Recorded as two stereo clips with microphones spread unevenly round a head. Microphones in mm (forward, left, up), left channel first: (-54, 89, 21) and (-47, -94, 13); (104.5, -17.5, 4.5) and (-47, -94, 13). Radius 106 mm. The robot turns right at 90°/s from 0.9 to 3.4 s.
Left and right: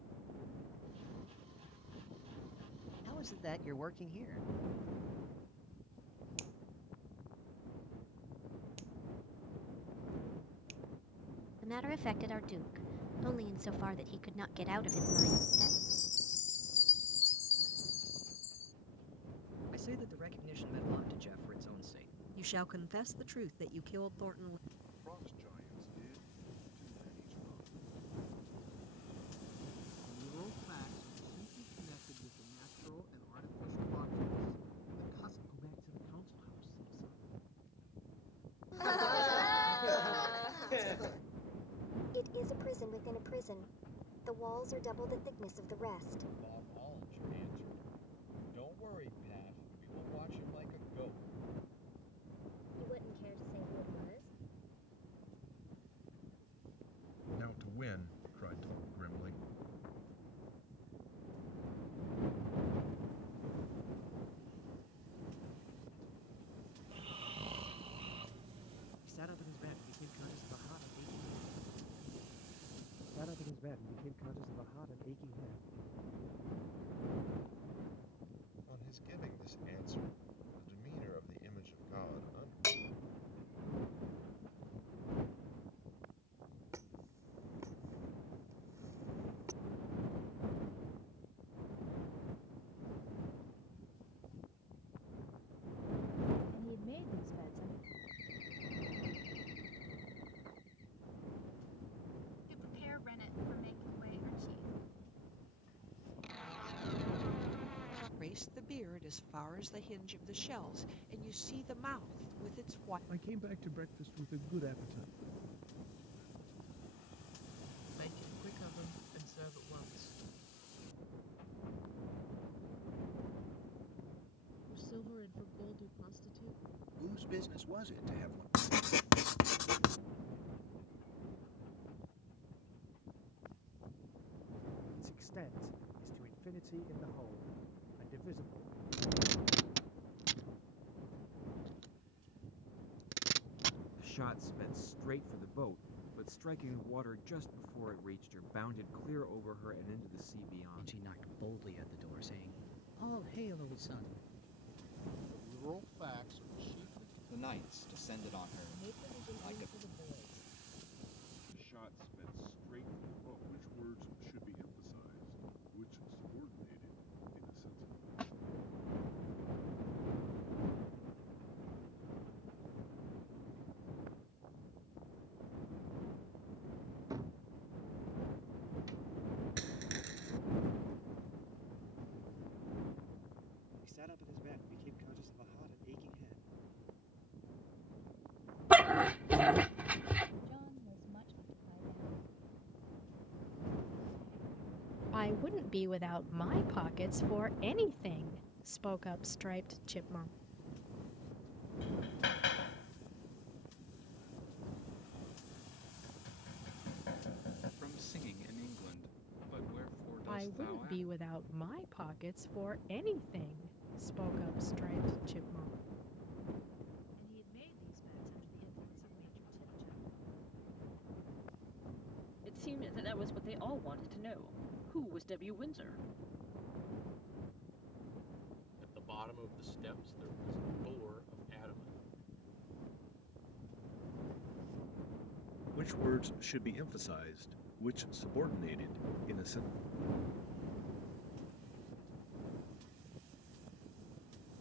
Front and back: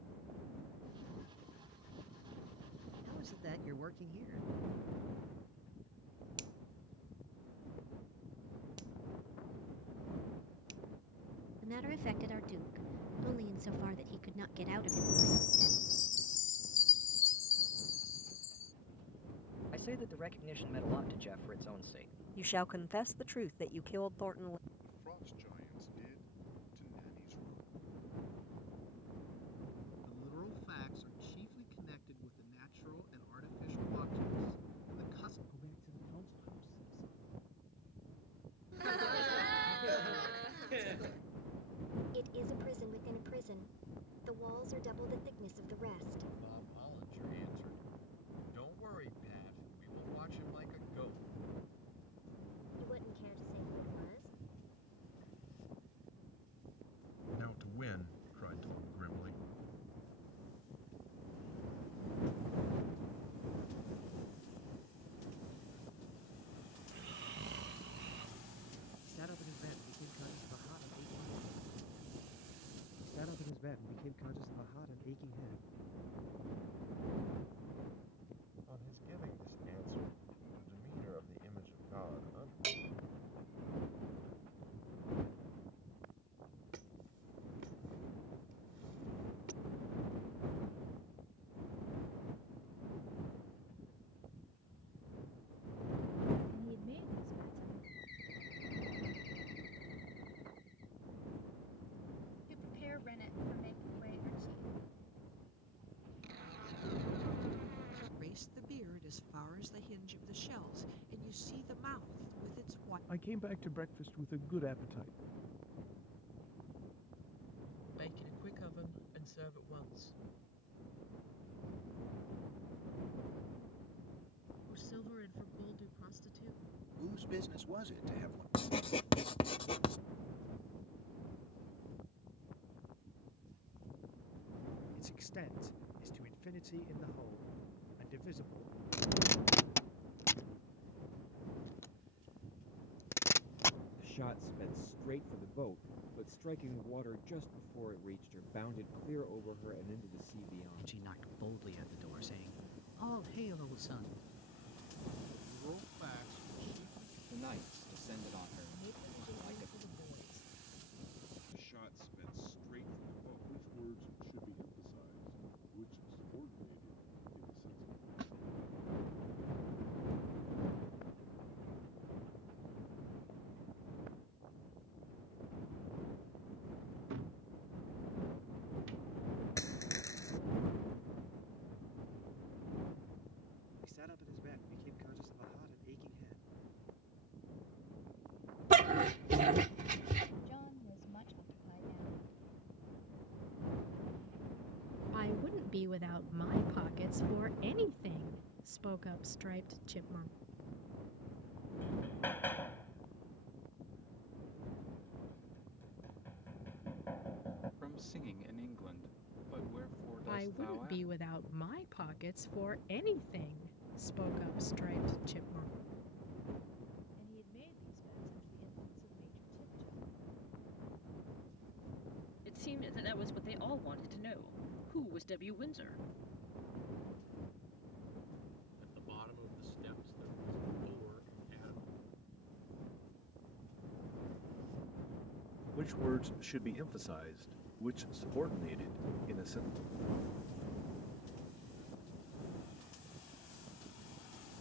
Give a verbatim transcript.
How is it that you're working here? The matter affected our Duke, only insofar that he could not get out of his mind. I say that the recognition meant a lot to Jeff for its own sake. You shall confess the truth that you killed Thornton. Frost giants did to Danny's Run. The moral facts are chiefly connected with the natural and artificial objects, the custom events and accounts by yourselves. It is a prison within a prison. The walls are double the thickness of the rest. Bob Hollins should answer. Don't worry, Pat. We will watch him like a goat. You wouldn't care to say who it was? Now to win, cried Tom grimly. He sat up in his bed and became conscious of a hot and aching head. He sat up in his bed and became conscious of a hot and aching head. On his giving this answer, the demeanor of the image of God unmoved. And he had made these bets under. You prepare Rennet for making way for tea. Race the beard as far as the hinge of the shells, and you see the mouth with its white. I came back to breakfast with a good appetite. Bake in a quick oven and serve at once. Was silver in for Boldu prostitute? Whose business was it to have one? Its extent is to infinity in the whole, and divisible. The shot sped straight for the boat, but striking the water just before it reached her, bounded clear over her and into the sea beyond. She knocked boldly at the door, saying, "All hail, old son." The rural facts were chiefly the knights descended on her. Like a... for the boys. The shot sped straight for the boat. Which words should be emphasized? Which subordinated in the sense of fashion? He sat up in his bed and became conscious of a hot and aching head. John was much occupied now. I wouldn't be without my pockets for anything, spoke up Striped Chipmunk. From singing in England, but wherefore dost I thou wouldn't act? Be without my pockets for anything, spoke up Striped Chipmunk. And he had made these bets under the influence of Major Tiptoe. It seemed that that was what they all wanted to know. Who was W. Windsor? At the bottom of the steps there was a door of adamant. Which words should be emphasized? Which subordinated in a sentence?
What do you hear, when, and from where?
3.0 s a man speaking: 145° left; by 4.5 s 175° left
6.4 s a finger snap: 115° right
11.6 s a woman speaking: 175° right
14.9 s a chime: 55° left
19.7 s a man speaking: 55° right
22.4 s a woman speaking: 55° right
24.7 s a man speaking: straight ahead
30.1 s a man speaking: 15° left
35.5 s a man speaking: 90° left
38.7 s laughter: 165° left
42.1 s a woman speaking: 165° left
46.4 s a man speaking: 30° left
52.8 s a woman speaking: 40° left
57.3 s a man speaking: 50° left
66.8 s snoring: 150° right
69.0 s a man speaking: 60° left
73.0 s a man speaking: 15° left
78.7 s a man speaking: 125° left
82.6 s a bell: 160° left
86.7 s a squeak: 165° right
96.5 s a woman speaking: 160° left
97.8 s a bird: 75° left
102.5 s a woman speaking: 80° left
106.2 s a zipper: 175° left
108.2 s a woman speaking: 175° right
113.1 s a man speaking: 55° right
118.0 s a woman speaking: 65° left
124.7 s a woman speaking: 20° left
127.0 s a man speaking: 125° right
128.5 s writing: 95° left
134.9 s a man speaking: 20° left
138.9 s tape being pulled: 50° right
144.0 s a man speaking: 90° left
150.8 s a man speaking: 45° left
155.3 s a man speaking: 155° right
157.3 s a man speaking: 145° left
158.7 s a woman speaking: 30° left
161.5 s a man speaking: 10° left
163.5 s a man speaking: 95° left
168.2 s a splash: 175° left
177.1 s a cupboard door: 160° right
179.6 s a dropped coin: 45° right
183.8 s a man speaking: 135° right
188.7 s a dog barking: 170° right
190.5 s a woman speaking: 25° right
195.1 s a woman speaking: straight behind
201.8 s hammering: 110° left
207.8 s a man speaking: 115° left
210.3 s a woman speaking: straight ahead
217.2 s a woman speaking: 90° left
222.4 s a woman speaking: 5° left
228.8 s a man speaking: straight behind
235.8 s a man speaking: 120° left